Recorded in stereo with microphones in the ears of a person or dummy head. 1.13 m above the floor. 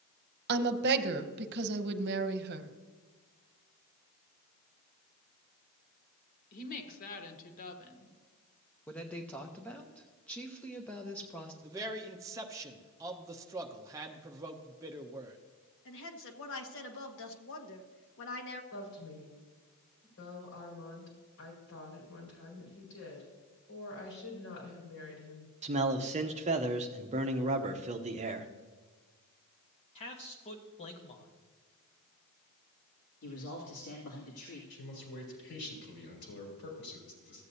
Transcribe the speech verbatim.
I'm a beggar because I would marry her. He makes that into dubbing. What had they talked about? Chiefly about his prostitute. The very inception of the struggle had provoked bitter word. And hence at what I said above dost wonder, when I ne'er loved me. Oh, Armand, I thought at one time that he did, or I should not have married him. The smell of singed feathers and burning rubber filled the air. Half's foot Blankmon. He resolved to stand behind a tree. She must wait patiently until her purposes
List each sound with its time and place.
0.5 s a woman speaking: 55° right (ahead or behind), 0.9 m
6.5 s a woman speaking: 50° left (ahead or behind), 1.4 m
8.9 s a woman speaking: 5° left (ahead or behind), 0.8 m
11.6 s a man speaking: 20° right (ahead or behind), 0.7 m
15.8 s a woman speaking: 65° left (ahead or behind), 1.4 m
18.7 s a woman speaking: 85° left, 4.5 m
25.6 s a man speaking: 35° right (ahead or behind), 0.8 m
29.9 s a man speaking: 35° left (ahead or behind), 1.2 m
33.2 s a man speaking: 75° left (ahead or behind), 2.5 m
34.7 s a man speaking: 85° left, 3.5 m